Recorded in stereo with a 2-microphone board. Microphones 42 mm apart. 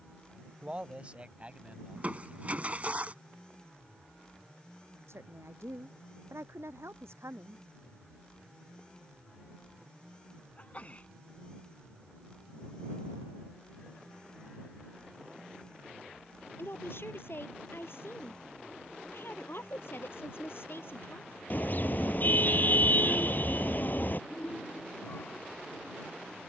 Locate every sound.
0.6 s a man speaking: 25° right (ahead or behind); by 2.5 s 35° right (ahead or behind)
1.9 s crushing: 35° right (ahead or behind)
5.1 s a woman speaking: 85° right
10.6 s a sneeze: 35° left (ahead or behind)
16.6 s a woman speaking: 65° left (ahead or behind)
21.5 s a car horn: 45° left (ahead or behind)
24.3 s a shout: 50° left (ahead or behind)